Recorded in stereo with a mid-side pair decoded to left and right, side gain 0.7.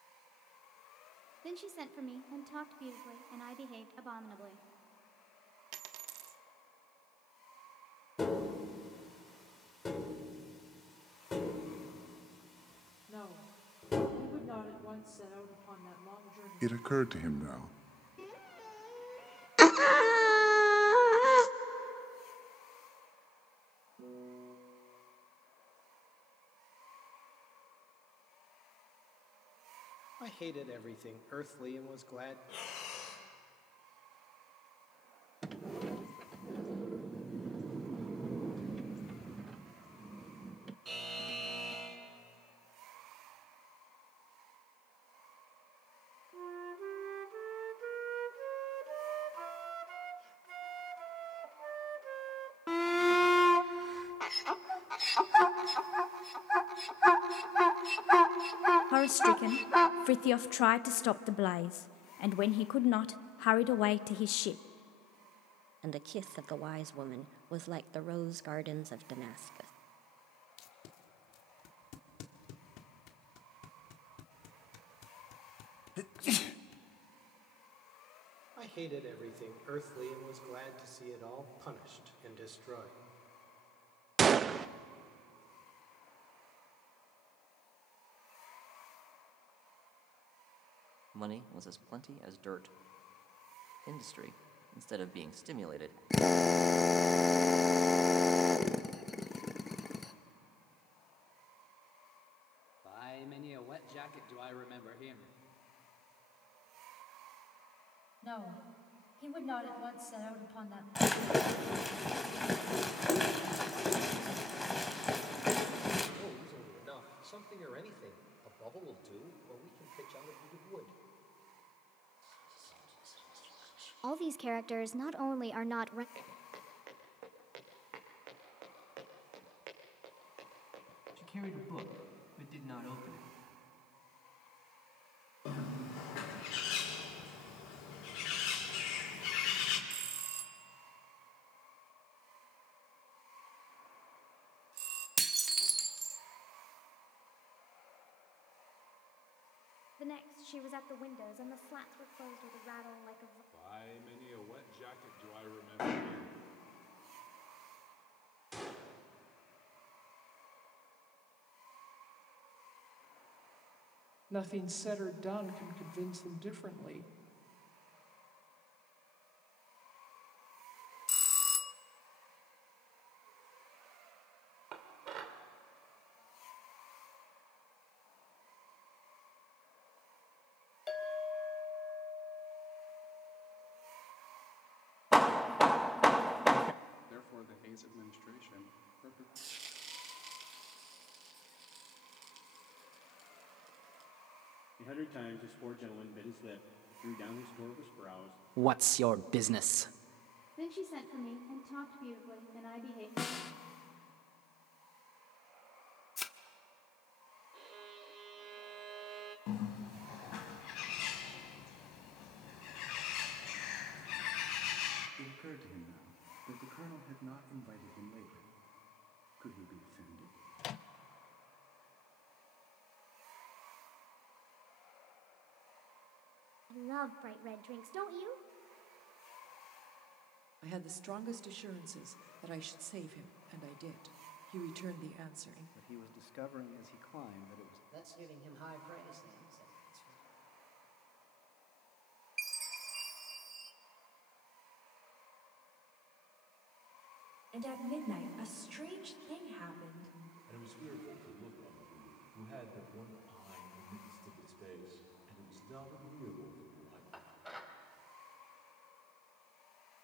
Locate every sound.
1.4 s a woman speaking: 25° right, 1.9 m
5.7 s a dropped coin: 65° right, 1.0 m
8.2 s tapping: 20° left, 3.5 m
13.1 s a woman speaking: 15° left, 2.5 m
16.6 s a man speaking: 5° right, 0.8 m
18.2 s a squeak: 15° left, 5.5 m
19.6 s a scream: straight ahead, 0.7 m
24.0 s a piano: 60° right, 6 m
30.2 s a man speaking: 25° left, 1.7 m
32.5 s breathing: 60° left, 4 m
35.4 s a sliding door: 15° right, 0.7 m
40.9 s a buzzer: 25° right, 5 m
46.3 s a flute: 45° right, 1.1 m
52.7 s a shout: 5° left, 1.5 m
58.9 s a woman speaking: 65° left, 0.6 m
65.8 s a woman speaking: 60° right, 0.6 m
70.6 s tape being pulled: 65° left, 1.6 m
76.0 s a sneeze: 55° left, 0.7 m
78.6 s a man speaking: 35° right, 3.5 m
84.2 s a gunshot: 30° right, 0.5 m
91.1 s a man speaking: 45° right, 1.1 m
96.1 s a drill: 15° left, 1.0 m
102.8 s a man speaking: 50° left, 2.5 m
108.2 s a woman speaking: 25° left, 5.5 m
111.0 s a rattle: 10° left, 2.5 m
116.2 s a man speaking: straight ahead, 4.5 m
122.2 s whispering: 65° right, 6.5 m
124.0 s a woman speaking: 15° right, 0.6 m
126.2 s footsteps: 65° right, 4 m
131.2 s a man speaking: 5° left, 6.5 m
135.4 s a bird: 70° left, 4 m
139.9 s a bell: 65° right, 1.4 m
145.2 s dishes clattering: 15° right, 0.9 m
150.0 s a woman speaking: 55° left, 2 m
153.5 s a man speaking: 30° left, 3 m
155.8 s hammering: 40° left, 3.5 m
158.5 s a gunshot: 5° right, 3 m
164.3 s a woman speaking: 15° right, 2.5 m
171.1 s a bell: 25° left, 0.7 m
174.7 s dishes clattering: 50° right, 2.5 m
180.9 s a clink: 25° left, 3.5 m
185.1 s hammering: straight ahead, 0.7 m
187.1 s a man speaking: 55° left, 2.5 m
189.3 s frying: 40° right, 5 m
194.8 s a man speaking: 30° left, 2 m
198.6 s a man speaking: 65° right, 0.6 m
200.6 s a woman speaking: 15° left, 2.5 m
203.2 s a snare drum: 25° left, 1.6 m
206.2 s a thud: 20° left, 1.1 m
207.5 s a violin: 40° right, 2.5 m
209.5 s a bird: 65° left, 2 m
215.2 s a man speaking: 40° right, 2 m
220.6 s a microwave: 50° left, 0.6 m
226.7 s a woman speaking: 70° right, 1.0 m
230.6 s a woman speaking: 55° right, 1.6 m
235.8 s a man speaking: 65° left, 1.3 m
237.9 s a man speaking: 60° right, 5.5 m
242.4 s a chime: 20° right, 1.4 m
247.5 s a woman speaking: 35° right, 4.5 m
250.5 s a man speaking: 35° right, 5.5 m
257.1 s dishes clattering: 10° right, 4.5 m